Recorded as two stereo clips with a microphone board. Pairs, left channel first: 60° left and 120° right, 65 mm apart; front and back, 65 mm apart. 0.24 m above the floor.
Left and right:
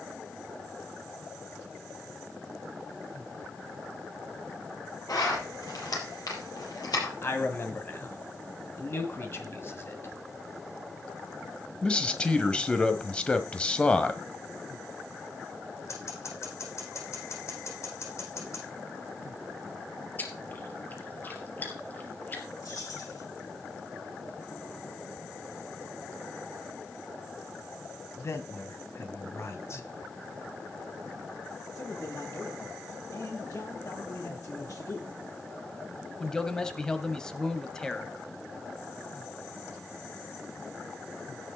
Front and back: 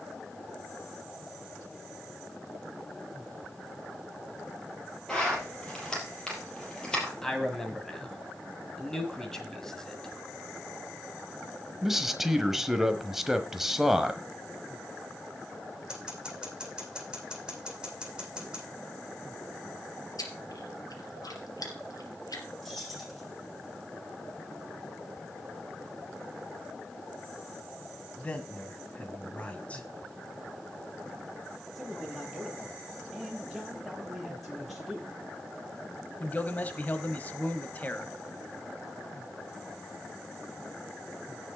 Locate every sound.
5.1 s a zipper: 80° left, 6 m
7.2 s a man speaking: 80° left, 1.7 m
11.8 s a man speaking: 105° left, 1.3 m
15.9 s scissors: 100° left, 9.5 m
20.2 s chewing: straight ahead, 3.5 m
22.6 s keys jangling: 90° left, 6.5 m
28.2 s a man speaking: 60° left, 2 m
31.8 s a man speaking: 90° left, 7.5 m
36.2 s a man speaking: 5° right, 1.0 m